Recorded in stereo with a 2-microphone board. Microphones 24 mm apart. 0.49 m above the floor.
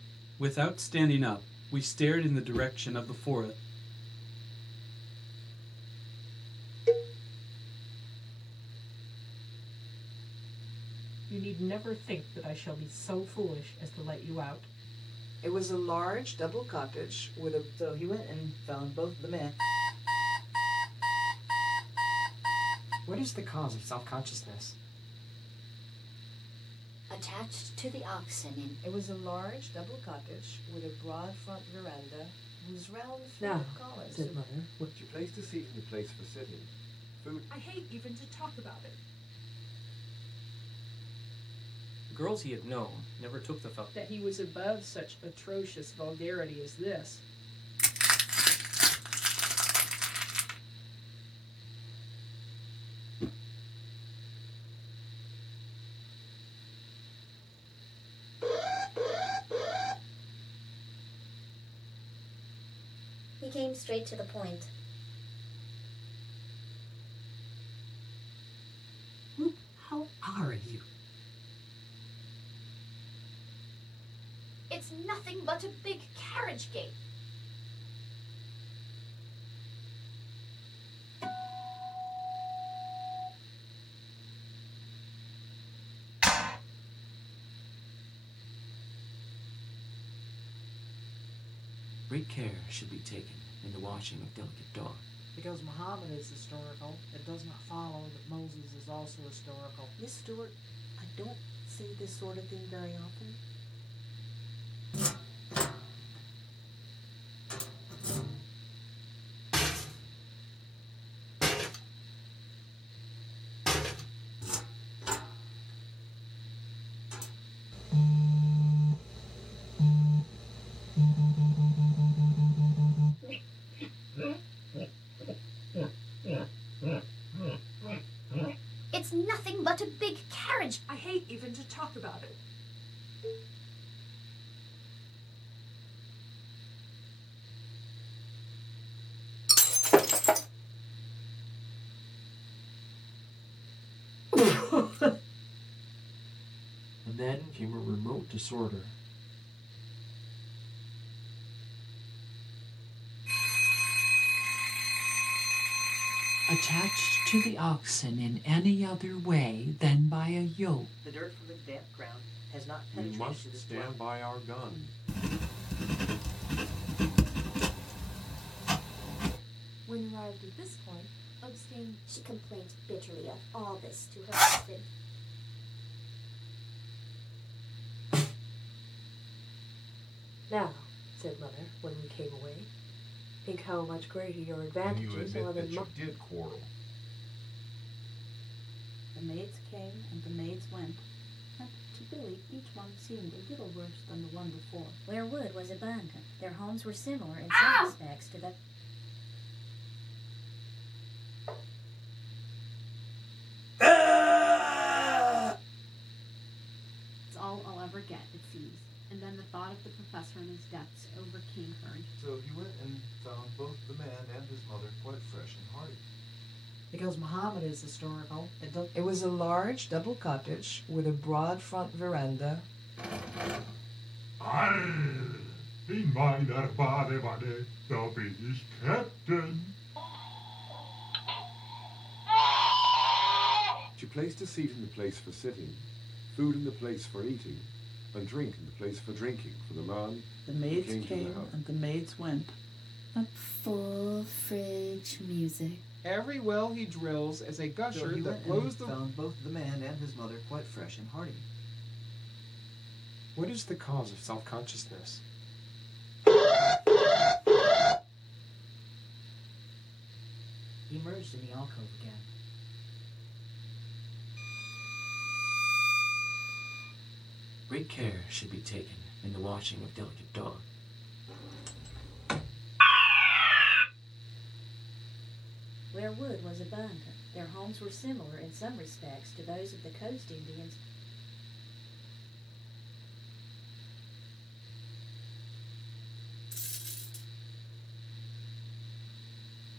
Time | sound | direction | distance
0.4 | a man speaking | 5° right (ahead or behind) | 0.8 m
2.5 | a whoosh | 65° left (ahead or behind) | 1.0 m
6.9 | a cowbell | centre (ahead or behind) | 0.5 m
11.3 | a woman speaking | 25° right (ahead or behind) | 1.5 m
15.4 | a woman speaking | 40° left (ahead or behind) | 1.4 m
17.8 | a man speaking | 45° left (ahead or behind) | 1.3 m
19.6 | an alarm clock | 20° right (ahead or behind) | 0.9 m
23.1 | a man speaking | 35° left (ahead or behind) | 1.2 m
27.1 | a woman speaking | 15° right (ahead or behind) | 1.4 m
28.8 | a woman speaking | 45° right (ahead or behind) | 0.9 m
33.4 | a woman speaking | 15° left (ahead or behind) | 0.9 m
35.0 | a man speaking | 35° right (ahead or behind) | 1.2 m
37.5 | a woman speaking | 20° left (ahead or behind) | 1.4 m
42.1 | a man speaking | 5° right (ahead or behind) | 0.8 m
44.0 | a woman speaking | 25° left (ahead or behind) | 0.8 m
47.8 | crushing | 25° right (ahead or behind) | 0.8 m
53.2 | a whoosh | 55° left (ahead or behind) | 0.5 m
58.4 | an alarm | 20° right (ahead or behind) | 2.0 m
63.4 | a woman speaking | 45° left (ahead or behind) | 1.5 m
69.4 | a man speaking | 25° right (ahead or behind) | 1.7 m
74.7 | a woman speaking | 35° left (ahead or behind) | 1.6 m
81.2 | a guitar | 20° right (ahead or behind) | 0.9 m
86.2 | a clap | 45° right (ahead or behind) | 1.1 m
92.1 | a man speaking | centre (ahead or behind) | 1.0 m
95.4 | a woman speaking | 45° left (ahead or behind) | 1.0 m
100.0 | a woman speaking | 20° right (ahead or behind) | 1.0 m
104.9 | a cupboard door | 50° left (ahead or behind) | 0.6 m
109.5 | a rattle | 15° left (ahead or behind) | 1.0 m
114.4 | a cupboard door | 30° right (ahead or behind) | 1.0 m
117.7 | a phone buzzing | 25° left (ahead or behind) | 1.0 m
123.2 | a squeak | 55° left (ahead or behind) | 1.2 m
128.9 | a woman speaking | centre (ahead or behind) | 0.7 m
130.9 | a woman speaking | 15° right (ahead or behind) | 1.5 m
133.2 | a cowbell | 45° left (ahead or behind) | 0.6 m
139.5 | breaking glass | 5° right (ahead or behind) | 0.9 m
144.3 | a giggle | 40° left (ahead or behind) | 1.3 m
147.1 | a man speaking | 45° right (ahead or behind) | 1.1 m
153.3 | a phone ringing | 20° left (ahead or behind) | 1.0 m
156.5 | a woman speaking | 10° left (ahead or behind) | 0.8 m
161.0 | a man speaking | 30° right (ahead or behind) | 1.5 m
162.9 | a man speaking | 5° left (ahead or behind) | 0.8 m
165.1 | writing | 10° left (ahead or behind) | 0.8 m
169.9 | a woman speaking | 20° right (ahead or behind) | 0.7 m
172.1 | a woman speaking | 45° left (ahead or behind) | 1.1 m
174.3 | a zipper | 5° left (ahead or behind) | 1.2 m
178.1 | a snare drum | 25° right (ahead or behind) | 0.6 m
180.5 | a woman speaking | 55° left (ahead or behind) | 1.3 m
184.8 | a man speaking | 25° right (ahead or behind) | 1.6 m
189.2 | a woman speaking | 5° left (ahead or behind) | 1.2 m
195.1 | a woman speaking | 10° right (ahead or behind) | 0.7 m
197.5 | a shout | 25° right (ahead or behind) | 1.6 m
201.5 | tapping | 75° right (ahead or behind) | 0.8 m
203.8 | a shout | 25° left (ahead or behind) | 1.5 m
207.3 | a woman speaking | 25° left (ahead or behind) | 0.7 m
212.2 | a man speaking | 40° left (ahead or behind) | 1.8 m
216.9 | a woman speaking | 20° left (ahead or behind) | 1.3 m
218.9 | a woman speaking | 10° left (ahead or behind) | 0.9 m
223.0 | a rattle | 60° right (ahead or behind) | 0.8 m
224.4 | singing | 25° left (ahead or behind) | 0.9 m
230.0 | a baby crying | 55° left (ahead or behind) | 1.0 m
234.0 | a man speaking | 15° right (ahead or behind) | 0.8 m
240.5 | a woman speaking | 10° right (ahead or behind) | 0.8 m
243.3 | a woman speaking | 10° left (ahead or behind) | 0.9 m
246.0 | a woman speaking | 5° right (ahead or behind) | 0.7 m
247.9 | a man speaking | 30° left (ahead or behind) | 1.1 m
253.4 | a man speaking | 25° left (ahead or behind) | 0.7 m
256.3 | an alarm | 45° left (ahead or behind) | 0.6 m
260.9 | a man speaking | 20° left (ahead or behind) | 1.4 m
264.4 | a violin | 35° right (ahead or behind) | 0.6 m
267.7 | a man speaking | 25° right (ahead or behind) | 1.3 m
271.3 | a sliding door | 15° right (ahead or behind) | 0.7 m
272.8 | a fire alarm | 20° right (ahead or behind) | 1.7 m
275.9 | a woman speaking | 40° left (ahead or behind) | 1.3 m
286.5 | a dropped coin | 25° left (ahead or behind) | 0.9 m